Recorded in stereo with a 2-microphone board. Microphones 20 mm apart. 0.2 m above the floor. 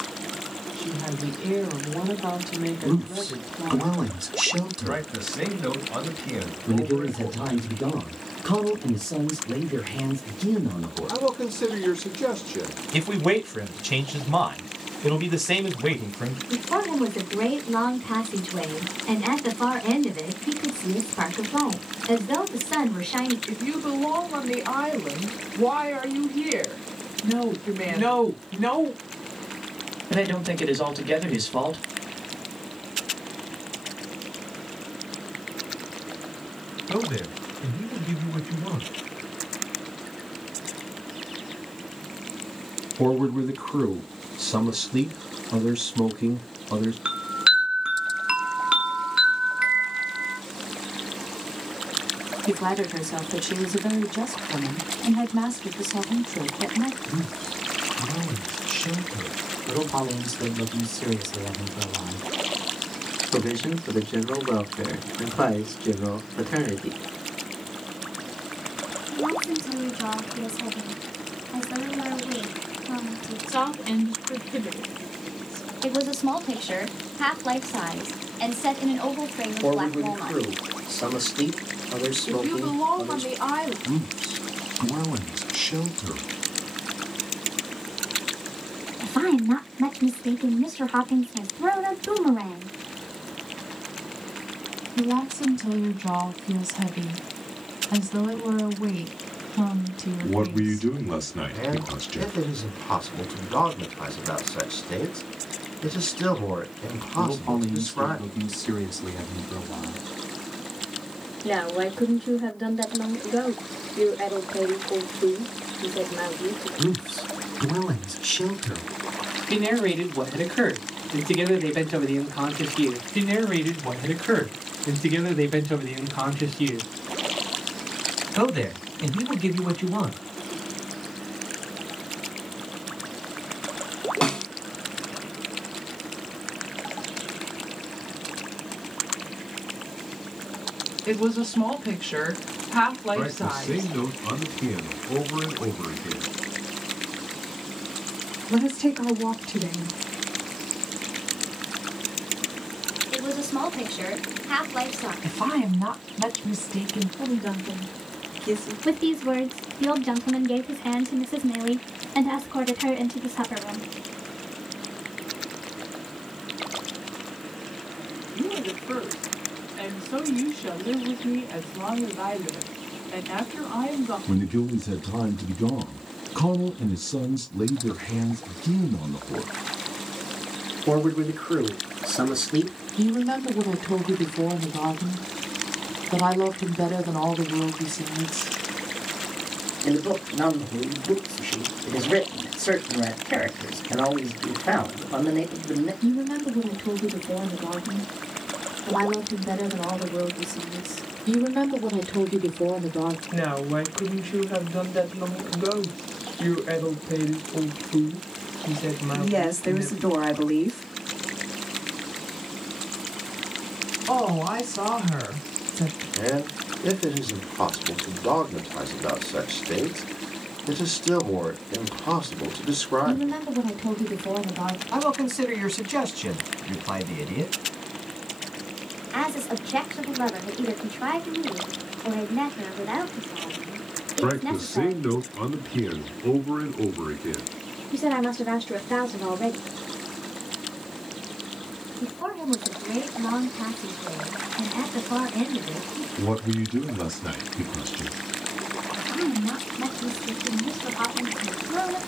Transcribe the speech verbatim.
She had the air of one about to make a roofs, dwellings, shelter. Write the same note on the piano. When the Gillies had time to be gone, Connell and his sons laid their hands again on the horse. I will consider your suggestion. If we wait for him to change his mind, it'll be the same as waiting for him. Before him was a great long passageway, and at the far end of it, he could see a spark of light, as though the sun were shining. If you belong on the island, why are you here? No, Commander. No, no. But I don't think it is altogether his fault. Go there, and he will give you what you want. Forward were the crew, some asleep, others smoking, others... He flattered herself that she was a very just woman and had mastered the sovereign truth that might be. Oh, shelter. Little Pauline stood looking seriously at him for a while. Provision for the general welfare implies general fraternity. The lessons on your job feels heavy, as though you are awake from the South End prohibited. It was a small picture, half life-size, and set in an oval frame of black walnut. Forward with the crew, some asleep, others smoking, if you belong others... on the island. Roofs, dwellings, shelter. If I am not much mistaken, Mister Hawkins has thrown a boomerang. Relax until your jaw feels heavy, as though it were a weight hung to your What face. Were you doing last night? And if it is impossible to dogmatize about such states, it is still more impossible to describe. Looking seriously at me for a while. Now, why couldn't you have done that long ago? You addle-pated old fool, he said mildly. Roofs, dwellings, shelter. He narrated what had occurred, and together they bent over the unconscious youth. He narrated what had occurred, and together they bent over the unconscious youth. Go there, and he will give you what you want. It was a small picture, half life-size. Write the same note on the piano over and over again. Let us take our walk today. It was a small picture, half life-size. If I am not much mistaken, old Duncan. Kiss him. With these words, the old gentleman gave his hand to Missus Maylie and escorted her into the supper room. You are the first, and so you shall live with me as long as I live. And after I am gone... When the Gillies had time to be gone, Connell and his sons laid their hands again on the horse. Forward were the crew, some asleep. Do you remember what I told you before in the garden? That I loved him better than all the world besides? In the book Non-Buchsgeschichte, it is written that certain red characters can always be found upon the nape of the neck. Do you remember what I told you before in the garden? That I loved him better than all the world besides? Do you remember what I told you before in the garden? Now, why couldn't you have done that long ago? You addle-pated old fool, he said mildly. Yes, there is a door, I believe. Oh, I saw her. And if it is impossible to dogmatize about such states, it is still more impossible to describe. You remember what I told you before in the garden? I will consider your suggestion, replied the idiot. As this objectionable lover had either contrived to leave or had met her without contriving, Write the same note on the piano over and over again. You said I must have asked you a thousand already. Before him was a great long passageway, and at the far end of it... What were you doing last night? He questioned. I am not much mistaken. Mister Hawkins has thrown a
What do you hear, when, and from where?
0.8 s a woman speaking: 25° right (ahead or behind), 1.1 m
2.8 s a man speaking: 20° right (ahead or behind), 1.2 m
4.9 s a man speaking: 25° right (ahead or behind), 1.1 m
6.7 s a man speaking: 20° left (ahead or behind), 1.6 m
11.1 s a man speaking: 25° left (ahead or behind), 1.5 m
12.9 s a man speaking: 10° right (ahead or behind), 1.0 m
16.5 s a woman speaking: 35° left (ahead or behind), 1.9 m
23.5 s a woman speaking: 20° right (ahead or behind), 1.7 m
27.2 s a woman speaking: 20° left (ahead or behind), 1.5 m
30.1 s a man speaking: 15° right (ahead or behind), 1.1 m
36.9 s a man speaking: 20° left (ahead or behind), 2 m
43.0 s a man speaking: 20° right (ahead or behind), 1.0 m
47.0 s a chime: 45° right (ahead or behind), 0.5 m
52.5 s a woman speaking: 25° right (ahead or behind), 1.1 m
57.1 s a man speaking: 35° left (ahead or behind), 2 m
59.7 s a man speaking: 25° left (ahead or behind), 1.4 m
63.3 s a man speaking: 30° left (ahead or behind), 1.3 m
69.1 s a woman speaking: 20° left (ahead or behind), 2.0 m
73.5 s a woman speaking: 40° left (ahead or behind), 1.4 m
75.8 s a woman speaking: 15° left (ahead or behind), 1.0 m
79.6 s a man speaking: 20° left (ahead or behind), 1.3 m
82.3 s a woman speaking: 10° left (ahead or behind), 1.2 m
83.8 s a man speaking: 30° right (ahead or behind), 1.3 m
89.0 s a woman speaking: 20° right (ahead or behind), 1.5 m
95.0 s a woman speaking: 25° right (ahead or behind), 1.8 m
100.2 s a man speaking: centre (ahead or behind), 1.1 m
101.5 s a man speaking: 45° left (ahead or behind), 1.7 m
107.2 s a man speaking: 5° right (ahead or behind), 1.2 m
111.4 s a woman speaking: 5° left (ahead or behind), 1.4 m
116.8 s a man speaking: 15° left (ahead or behind), 2.0 m
119.5 s a man speaking: 15° left (ahead or behind), 1.0 m
123.2 s a man speaking: 25° left (ahead or behind), 1.2 m
128.3 s a man speaking: centre (ahead or behind), 2.0 m
134.2 s a snare drum: 50° left (ahead or behind), 0.6 m
141.1 s a woman speaking: 20° left (ahead or behind), 1.6 m
143.2 s a man speaking: 10° right (ahead or behind), 2.0 m
148.5 s a woman speaking: 25° left (ahead or behind), 1.0 m
153.1 s a woman speaking: 30° right (ahead or behind), 1.5 m
155.2 s a woman speaking: 10° right (ahead or behind), 1.2 m
157.2 s a woman speaking: 5° right (ahead or behind), 1.4 m
158.8 s a woman speaking: 30° right (ahead or behind), 1.3 m
168.3 s a woman speaking: 25° right (ahead or behind), 1.7 m
174.3 s a man speaking: 15° left (ahead or behind), 1.3 m
180.9 s a man speaking: 35° right (ahead or behind), 1.5 m
183.0 s a woman speaking: 25° left (ahead or behind), 1.1 m
189.8 s a man speaking: 40° left (ahead or behind), 1.7 m
196.0 s a woman speaking: 15° right (ahead or behind), 1.3 m
201.3 s a woman speaking: 20° left (ahead or behind), 1.5 m
203.3 s a woman speaking: 15° left (ahead or behind), 1.0 m
209.1 s a woman speaking: 10° right (ahead or behind), 1.6 m
214.1 s a woman speaking: 20° left (ahead or behind), 2 m
216.2 s a man speaking: 10° left (ahead or behind), 1.0 m
223.1 s a woman speaking: 25° right (ahead or behind), 1.2 m
224.9 s a man speaking: 5° right (ahead or behind), 1.3 m
229.1 s a woman speaking: 20° right (ahead or behind), 1.0 m
234.2 s a man speaking: 10° left (ahead or behind), 2 m
237.9 s a woman speaking: 10° left (ahead or behind), 1.2 m
242.0 s a woman speaking: 15° right (ahead or behind), 1.6 m
246.2 s a man speaking: 25° right (ahead or behind), 1.5 m
249.0 s a woman speaking: 30° left (ahead or behind), 1.4 m